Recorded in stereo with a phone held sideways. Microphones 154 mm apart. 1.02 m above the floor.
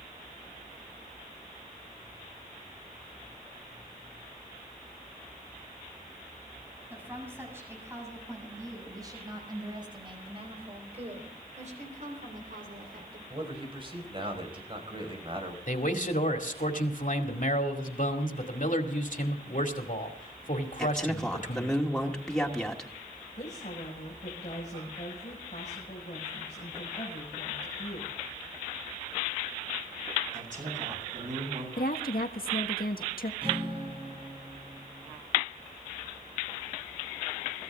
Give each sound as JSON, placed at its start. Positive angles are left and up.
{"t": 6.9, "sound": "a woman speaking", "side_deg": -15, "distance_m": 7.0}
{"t": 13.3, "sound": "a man speaking", "side_deg": -35, "distance_m": 4.5}
{"t": 15.7, "sound": "a man speaking", "side_deg": 60, "distance_m": 2.0}
{"t": 20.8, "sound": "a man speaking", "side_deg": 5, "distance_m": 2.0}
{"t": 23.4, "sound": "a woman speaking", "side_deg": 50, "distance_m": 5.0}
{"t": 30.3, "sound": "a man speaking", "side_deg": -55, "distance_m": 9.0}
{"t": 31.8, "sound": "a woman speaking", "side_deg": 70, "distance_m": 1.4}
{"t": 33.4, "sound": "a guitar", "side_deg": -35, "distance_m": 8.0}